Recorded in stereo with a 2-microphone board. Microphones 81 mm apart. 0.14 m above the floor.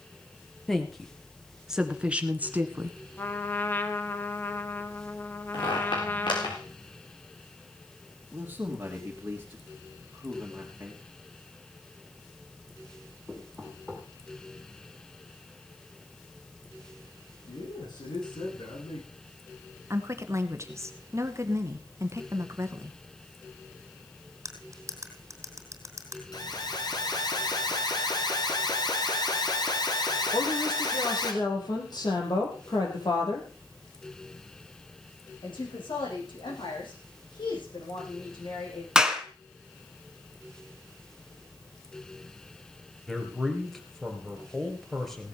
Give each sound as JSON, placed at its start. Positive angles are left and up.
{"t": 0.7, "sound": "a woman speaking", "side_deg": 5, "distance_m": 2.5}
{"t": 3.2, "sound": "a trumpet", "side_deg": 25, "distance_m": 1.4}
{"t": 5.5, "sound": "a squeak", "side_deg": 80, "distance_m": 5.0}
{"t": 8.3, "sound": "a man speaking", "side_deg": -30, "distance_m": 2.5}
{"t": 13.3, "sound": "knocking", "side_deg": 15, "distance_m": 4.5}
{"t": 17.4, "sound": "a man speaking", "side_deg": 65, "distance_m": 10.0}
{"t": 19.9, "sound": "a woman speaking", "side_deg": -35, "distance_m": 1.3}
{"t": 24.4, "sound": "cutlery clinking", "side_deg": -40, "distance_m": 3.5}
{"t": 26.3, "sound": "an alarm", "side_deg": 55, "distance_m": 2.0}
{"t": 30.3, "sound": "a woman speaking", "side_deg": 60, "distance_m": 5.0}
{"t": 35.4, "sound": "a woman speaking", "side_deg": 80, "distance_m": 8.0}
{"t": 39.0, "sound": "a clap", "side_deg": -10, "distance_m": 1.6}
{"t": 43.1, "sound": "a man speaking", "side_deg": 0, "distance_m": 3.0}